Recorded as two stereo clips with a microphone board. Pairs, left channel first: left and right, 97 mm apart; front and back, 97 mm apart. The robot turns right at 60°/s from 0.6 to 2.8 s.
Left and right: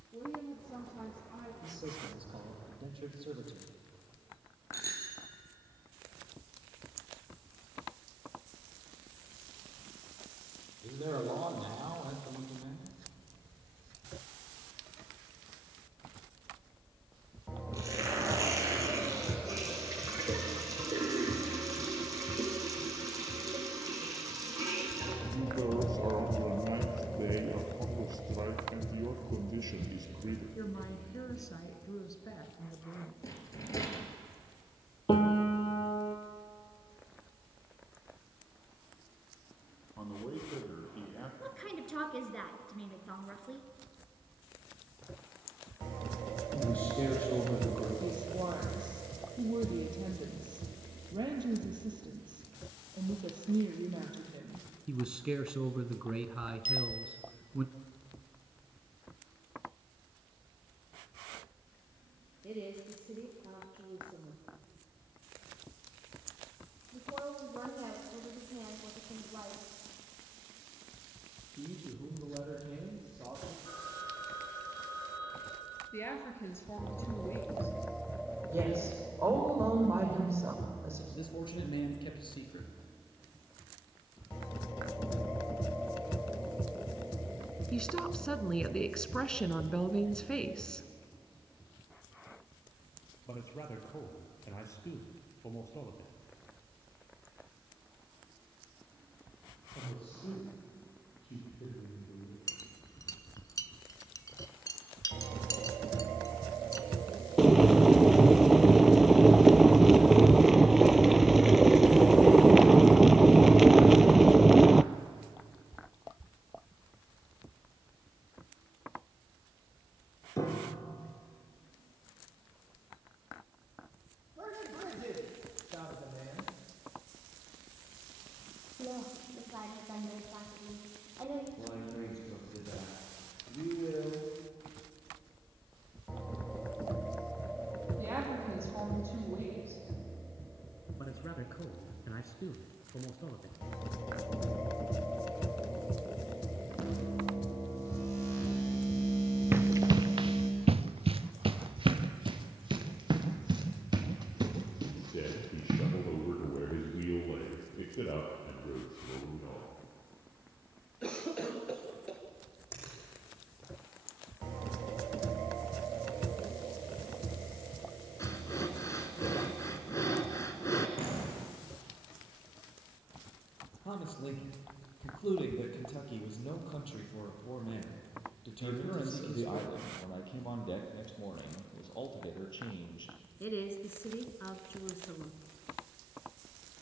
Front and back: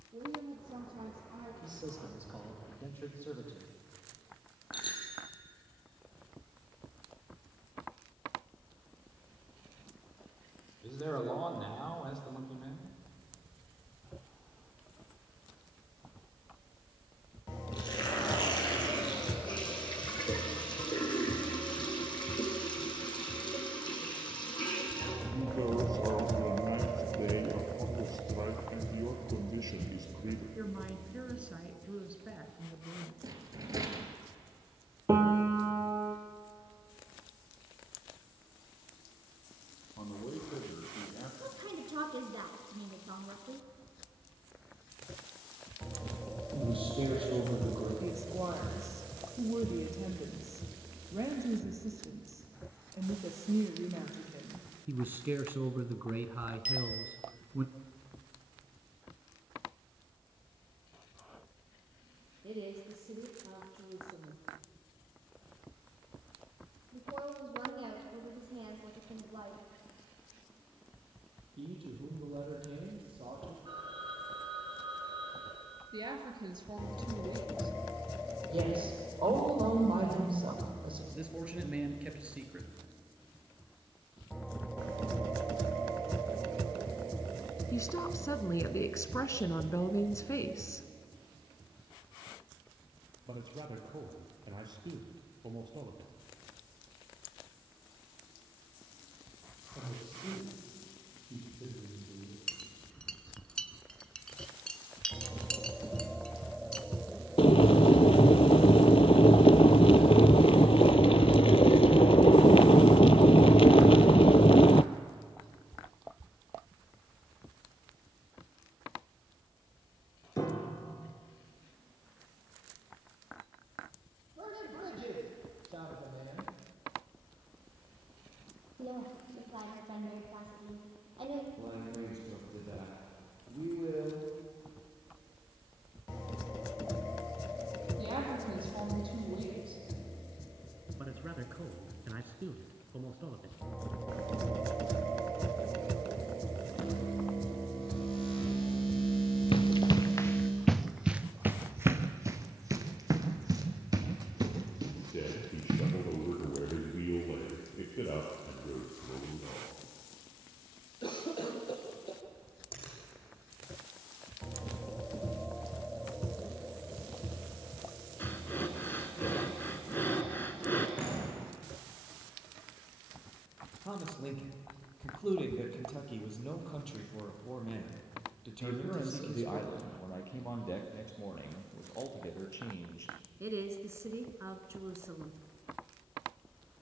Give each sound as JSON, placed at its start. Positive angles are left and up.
{"t": 0.1, "sound": "a woman speaking", "azimuth_deg": 165, "distance_m": 3.0}
{"t": 1.6, "sound": "a man speaking", "azimuth_deg": -140, "distance_m": 5.0}
{"t": 4.7, "sound": "a bicycle bell", "azimuth_deg": 30, "distance_m": 3.0}
{"t": 10.8, "sound": "a man speaking", "azimuth_deg": -85, "distance_m": 4.5}
{"t": 17.7, "sound": "tearing paper", "azimuth_deg": -35, "distance_m": 4.0}
{"t": 19.4, "sound": "a running tap", "azimuth_deg": -35, "distance_m": 4.5}
{"t": 25.3, "sound": "a woman speaking", "azimuth_deg": -135, "distance_m": 2.5}
{"t": 30.6, "sound": "a woman speaking", "azimuth_deg": 110, "distance_m": 2.0}
{"t": 33.2, "sound": "a rattle", "azimuth_deg": 135, "distance_m": 2.0}
{"t": 35.1, "sound": "a piano", "azimuth_deg": 120, "distance_m": 2.5}
{"t": 40.0, "sound": "a man speaking", "azimuth_deg": 15, "distance_m": 4.0}
{"t": 41.4, "sound": "a woman speaking", "azimuth_deg": 170, "distance_m": 2.5}
{"t": 46.5, "sound": "a man speaking", "azimuth_deg": 165, "distance_m": 6.5}
{"t": 48.0, "sound": "a woman speaking", "azimuth_deg": -125, "distance_m": 3.5}
{"t": 54.9, "sound": "a man speaking", "azimuth_deg": -155, "distance_m": 1.1}
{"t": 56.6, "sound": "a bicycle bell", "azimuth_deg": -105, "distance_m": 2.0}
{"t": 62.4, "sound": "a woman speaking", "azimuth_deg": -160, "distance_m": 3.0}
{"t": 66.9, "sound": "a woman speaking", "azimuth_deg": -160, "distance_m": 4.5}
{"t": 71.6, "sound": "a man speaking", "azimuth_deg": -170, "distance_m": 4.5}
{"t": 73.7, "sound": "a phone ringing", "azimuth_deg": 140, "distance_m": 8.0}
{"t": 75.9, "sound": "a woman speaking", "azimuth_deg": 150, "distance_m": 2.5}
{"t": 78.5, "sound": "a woman speaking", "azimuth_deg": -155, "distance_m": 6.0}
{"t": 81.1, "sound": "a man speaking", "azimuth_deg": 105, "distance_m": 2.5}
{"t": 87.7, "sound": "a woman speaking", "azimuth_deg": 15, "distance_m": 1.2}
{"t": 93.3, "sound": "a man speaking", "azimuth_deg": 145, "distance_m": 2.5}
{"t": 99.8, "sound": "a man speaking", "azimuth_deg": 90, "distance_m": 5.5}
{"t": 102.5, "sound": "a clink", "azimuth_deg": 75, "distance_m": 0.9}
{"t": 107.4, "sound": "boiling", "azimuth_deg": -5, "distance_m": 0.6}
{"t": 120.4, "sound": "a piano", "azimuth_deg": 45, "distance_m": 1.7}
{"t": 124.4, "sound": "a man speaking", "azimuth_deg": -150, "distance_m": 5.0}
{"t": 128.8, "sound": "a woman speaking", "azimuth_deg": -165, "distance_m": 5.5}
{"t": 131.6, "sound": "a man speaking", "azimuth_deg": 135, "distance_m": 5.0}
{"t": 138.0, "sound": "a woman speaking", "azimuth_deg": -155, "distance_m": 5.5}
{"t": 141.0, "sound": "a man speaking", "azimuth_deg": 120, "distance_m": 1.4}
{"t": 146.8, "sound": "a microwave", "azimuth_deg": 30, "distance_m": 5.5}
{"t": 149.5, "sound": "running footsteps", "azimuth_deg": -25, "distance_m": 0.9}
{"t": 154.8, "sound": "a man speaking", "azimuth_deg": 55, "distance_m": 2.5}
{"t": 161.0, "sound": "a cough", "azimuth_deg": 10, "distance_m": 2.5}
{"t": 162.7, "sound": "a finger snap", "azimuth_deg": 25, "distance_m": 7.5}
{"t": 168.2, "sound": "breathing", "azimuth_deg": 55, "distance_m": 1.6}
{"t": 171.0, "sound": "a door slam", "azimuth_deg": 80, "distance_m": 7.0}
{"t": 173.8, "sound": "a man speaking", "azimuth_deg": 85, "distance_m": 4.0}
{"t": 178.6, "sound": "a man speaking", "azimuth_deg": 60, "distance_m": 3.0}
{"t": 183.4, "sound": "a woman speaking", "azimuth_deg": 140, "distance_m": 1.8}